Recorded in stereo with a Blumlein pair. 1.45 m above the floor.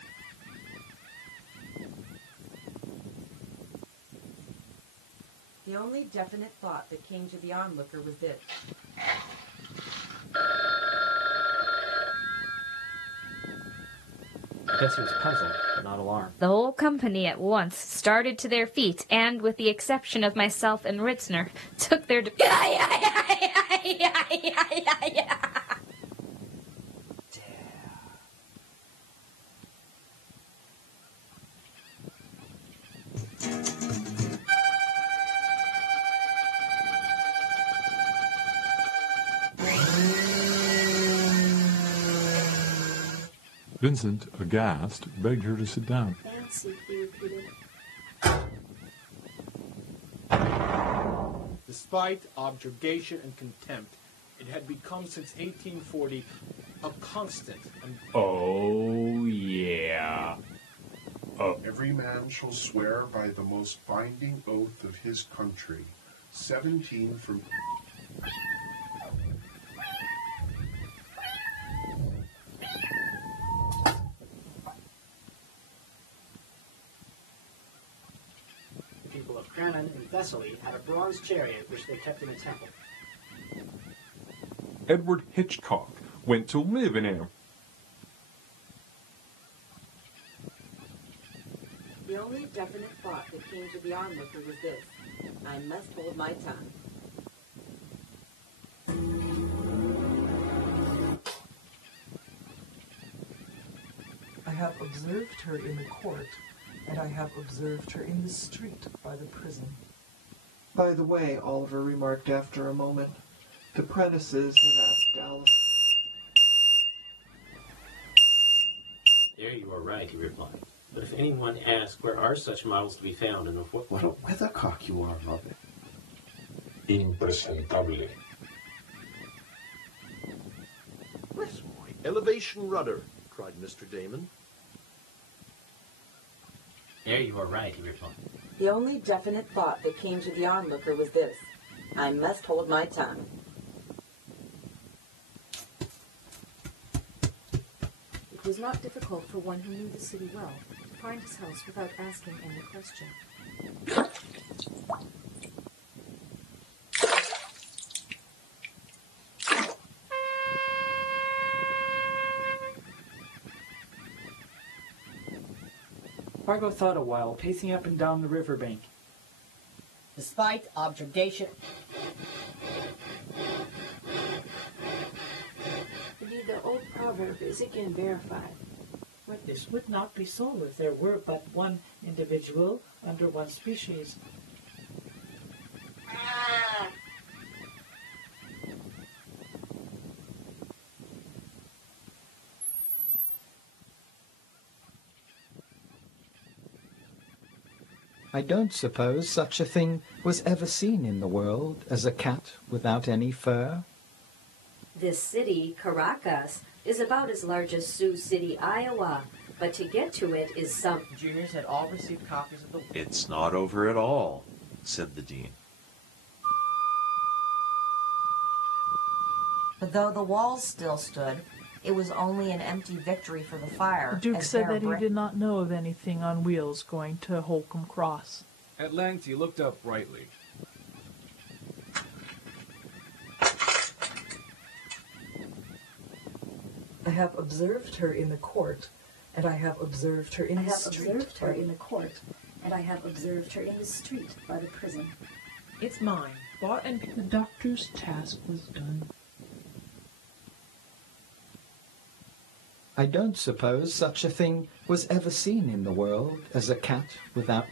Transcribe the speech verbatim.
The only definite thought that came to the onlooker was this. I guess he was puzzled, but not alarmed. The whole company at once started to their feet, and, with the exception of myself and Ritzner, took their... De- yeah, yeah, yeah, yeah, yeah, yeah, yeah, yeah. Vincent, aghast, begged her to sit down. Fancy, he repeated. Despite objurgation and contempt, it had become since eighteen forty a constant and... Oh, yeah. Oh. Every man shall swear by the most binding oath of his country. Seventeen from... Crannon and Thessaly had a bronze chariot which they kept in a temple. Edward Hitchcock went to live in him. The only definite thought that came to the onlooker was this: I must hold my tongue. I have observed her in the court, and I have observed her in the street by the prison. By the way, Oliver remarked after a moment, the Prentices have asked Alice. There you are right, he replied. But if anyone asks, where are such models to be found, and what, what a weathercock you are, Robert. Impresentable. Where's my elevation rudder? Cried Mister Damon. There you are right, he replied. The only definite thought that came to the onlooker was this: I must hold my tongue. It was not difficult for one who knew the city well to find his house without asking any question. Fargo thought a while, pacing up and down the riverbank. Despite objurgation... Indeed, the old proverb is again verified. But this would not be so if there were but one individual under one species. I don't suppose such a thing was ever seen in the world as a cat without any fur. This city, Caracas, is about as large as Sioux City, Iowa, but to get to it is some... The juniors had all received copies of the... It's not over at all, said the dean. But though the walls still stood, it was only an empty victory for the fire. The Duke said that he did not know of anything on wheels going to Holcomb Cross. At length he looked up brightly. I have observed her in the court, and I have observed her in I the street. I have observed her in the court, and I have observed her in the street by the prison. It's mine. Bought and the doctor's task was done. I don't suppose such a thing was ever seen in the world as a cat without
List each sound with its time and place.
5.7 s a woman speaking: 65° right, 0.8 m
8.5 s a dropped coin: 65° right, 2.5 m
10.3 s a phone ringing: 20° right, 1.2 m
14.8 s a man speaking: 45° right, 0.7 m
16.4 s a woman speaking: 5° right, 0.5 m
22.4 s laughter: 15° right, 0.5 m
27.3 s whispering: 50° right, 2.5 m
33.2 s a guitar: 25° left, 0.9 m
34.5 s a violin: 40° right, 1.0 m
39.6 s a blender: 60° right, 0.8 m
43.8 s a man speaking: 5° left, 0.5 m
46.2 s a woman speaking: 60° right, 2.5 m
48.2 s a door slam: 40° right, 2.5 m
50.3 s an explosion: 30° right, 0.6 m
51.7 s a man speaking: 40° left, 0.9 m
58.1 s a man speaking: 20° right, 0.7 m
61.6 s a man speaking: 70° right, 1.1 m
67.5 s a cat meowing: 70° right, 2.5 m
73.7 s a splash: 65° right, 2.5 m
79.0 s a man speaking: 65° right, 2.5 m
84.9 s a man speaking: 25° right, 0.8 m
92.1 s a woman speaking: 55° right, 2.5 m
98.9 s a microwave: 70° left, 0.9 m
101.3 s a snare drum: 30° right, 1.5 m
104.5 s a woman speaking: 45° right, 3 m
110.8 s a woman speaking: 50° right, 1.4 m
114.6 s an alarm: 5° right, 0.6 m
119.4 s a man speaking: 65° left, 1.0 m
123.9 s a man speaking: 65° left, 0.9 m
126.9 s a man speaking: 65° left, 1.0 m
131.4 s a man speaking: straight ahead, 1.0 m
137.1 s a man speaking: 40° right, 2.5 m
138.6 s a woman speaking: 70° right, 2 m
145.5 s tape being pulled: 25° right, 1.1 m
148.3 s a woman speaking: 30° right, 1.4 m
153.9 s a splash: 5° right, 0.7 m
160.1 s a trumpet: 15° right, 0.8 m
166.5 s a man speaking: 35° right, 1.4 m
170.2 s a man speaking: 25° right, 1.8 m
171.6 s breathing: 70° right, 2.5 m
176.2 s a woman speaking: 60° right, 2.5 m
179.5 s a man speaking: 70° right, 1.9 m
186.1 s a cat meowing: 70° right, 2 m
192.6 s a camera shutter: 45° right, 3 m
198.3 s a man speaking: 15° left, 0.6 m
204.9 s a woman speaking: 40° right, 1.7 m
211.1 s a woman speaking: 35° right, 2 m
212.9 s a man speaking: straight ahead, 0.9 m
216.4 s a flute: 50° right, 2.5 m
219.8 s a woman speaking: 15° right, 1.5 m
224.1 s a woman speaking: straight ahead, 0.6 m
228.8 s a man speaking: 50° right, 0.6 m
231.9 s crushing: 45° right, 2.5 m
237.1 s a woman speaking: 50° right, 2.5 m
240.6 s a woman speaking: 50° right, 1.8 m
245.8 s a woman speaking: 50° left, 0.6 m
247.2 s a woman speaking: 40° right, 3 m
253.0 s a man speaking: 45° right, 0.9 m